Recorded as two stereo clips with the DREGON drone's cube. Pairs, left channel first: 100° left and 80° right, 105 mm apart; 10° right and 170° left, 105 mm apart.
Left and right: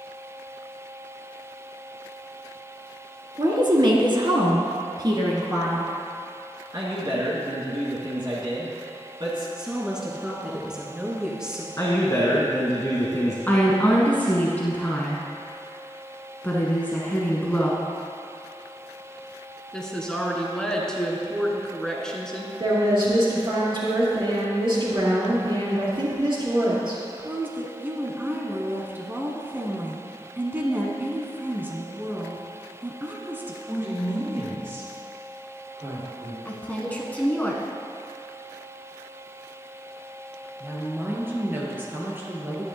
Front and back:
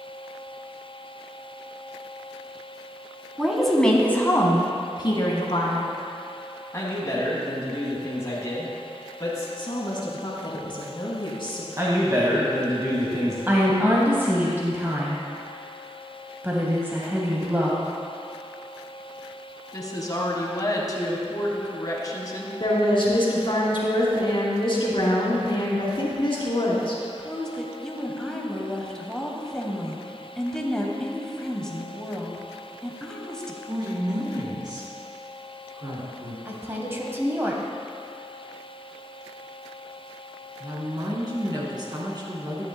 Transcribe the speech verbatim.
Where does he make his home? Peter inquired. I knew better than to do the things I did, but Saul must have thought that it was of no use. I knew better than to do the things I am undeceived in time, but it is a heavy blow. This has already led to important corrections in... There was Misty Farnsworth and Misty Brown, and I think Misty Woods. Suppose that you and I were left of all the family, and didn't have any friends in the world, and I was to go to millions. I planned a trip to New York. Now mind you notice how much you love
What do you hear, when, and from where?
3.4 s a woman speaking: 110° right, 1.5 m; by 5.9 s 25° right, 1.9 m
6.7 s a man speaking: 65° right, 1.9 m
9.6 s a woman speaking: straight ahead, 1.7 m
11.8 s a man speaking: 130° left, 1.5 m
13.5 s a woman speaking: 140° left, 1.2 m
19.7 s a woman speaking: 20° left, 1.2 m
22.6 s a woman speaking: 45° right, 2.5 m
27.1 s a woman speaking: 80° right, 1.0 m
33.7 s a woman speaking: 145° right, 3 m
36.5 s a woman speaking: 150° left, 1.1 m
40.6 s a woman speaking: 145° right, 1.9 m